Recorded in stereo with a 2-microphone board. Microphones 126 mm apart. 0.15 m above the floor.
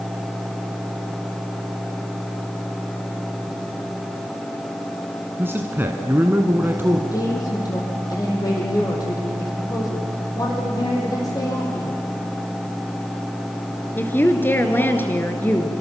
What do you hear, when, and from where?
5.4 s a man speaking: 15° right (ahead or behind), 1.9 m
7.1 s a woman speaking: 30° left (ahead or behind), 7.5 m
13.9 s a woman speaking: 15° left (ahead or behind), 2.5 m